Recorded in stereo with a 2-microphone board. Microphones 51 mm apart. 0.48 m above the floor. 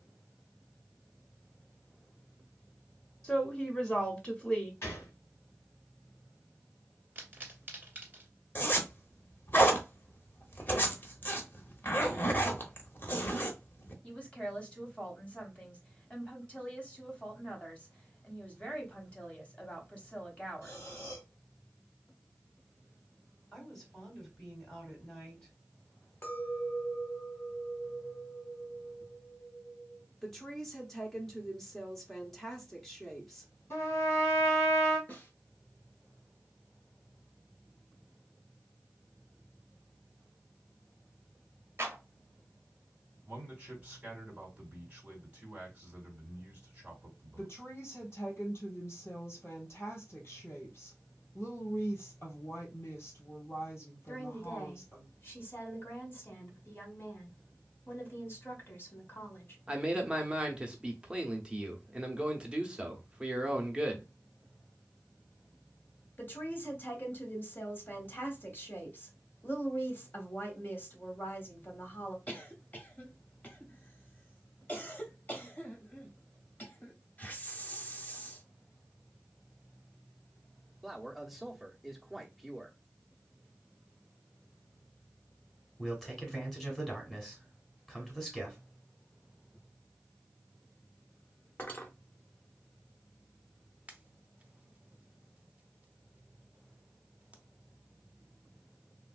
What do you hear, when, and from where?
3.2 s a woman speaking: 15° left (ahead or behind), 0.7 m
4.8 s a gunshot: 50° left (ahead or behind), 1.9 m
7.2 s a pop: 35° right (ahead or behind), 1.5 m
8.6 s a zipper: 40° left (ahead or behind), 0.8 m
14.0 s a woman speaking: 25° left (ahead or behind), 1.1 m
20.6 s breathing: 40° left (ahead or behind), 2.5 m
23.5 s a woman speaking: 15° left (ahead or behind), 2.5 m
26.2 s a clink: 45° left (ahead or behind), 1.0 m
30.2 s a woman speaking: 5° left (ahead or behind), 0.9 m
33.7 s a trumpet: 55° left (ahead or behind), 1.8 m
35.1 s a snare drum: 35° left (ahead or behind), 1.2 m
41.8 s a clap: 50° right (ahead or behind), 1.0 m
43.2 s a man speaking: 25° right (ahead or behind), 1.7 m
47.4 s a woman speaking: 55° left (ahead or behind), 2.5 m
54.1 s a woman speaking: 45° left (ahead or behind), 1.6 m
59.7 s a man speaking: 20° right (ahead or behind), 0.7 m
66.2 s a woman speaking: 40° left (ahead or behind), 1.1 m
72.3 s a cough: 25° left (ahead or behind), 0.7 m
77.2 s a hiss: 30° left (ahead or behind), 0.6 m
80.8 s a man speaking: centre (ahead or behind), 1.0 m
85.8 s a man speaking: 5° left (ahead or behind), 1.2 m
91.6 s cutlery clinking: 35° left (ahead or behind), 0.7 m
93.9 s a pop: 30° right (ahead or behind), 0.5 m